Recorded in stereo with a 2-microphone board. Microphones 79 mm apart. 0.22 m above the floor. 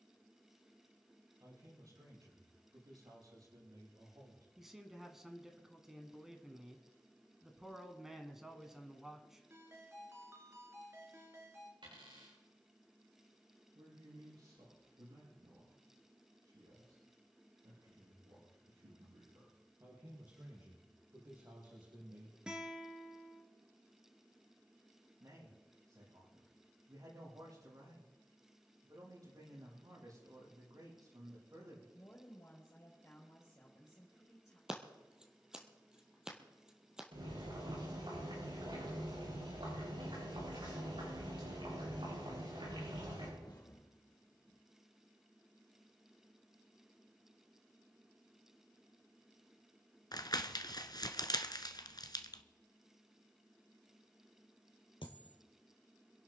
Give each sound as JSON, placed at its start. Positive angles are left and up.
{"t": 1.4, "sound": "a man speaking", "side_deg": -45, "distance_m": 6.0}
{"t": 4.6, "sound": "a man speaking", "side_deg": -5, "distance_m": 2.0}
{"t": 9.5, "sound": "a ringtone", "side_deg": -35, "distance_m": 2.0}
{"t": 11.8, "sound": "a dropped coin", "side_deg": -90, "distance_m": 6.0}
{"t": 13.8, "sound": "a man speaking", "side_deg": -70, "distance_m": 6.5}
{"t": 19.8, "sound": "a man speaking", "side_deg": -40, "distance_m": 5.0}
{"t": 22.5, "sound": "a guitar", "side_deg": -10, "distance_m": 1.8}
{"t": 25.2, "sound": "a man speaking", "side_deg": -50, "distance_m": 7.0}
{"t": 31.9, "sound": "a woman speaking", "side_deg": 30, "distance_m": 4.5}
{"t": 34.7, "sound": "scissors", "side_deg": -10, "distance_m": 1.9}
{"t": 37.1, "sound": "boiling", "side_deg": -85, "distance_m": 9.0}
{"t": 43.4, "sound": "an explosion", "side_deg": 55, "distance_m": 3.0}
{"t": 50.1, "sound": "crumpling", "side_deg": 60, "distance_m": 0.9}
{"t": 55.0, "sound": "a dropped coin", "side_deg": 85, "distance_m": 1.7}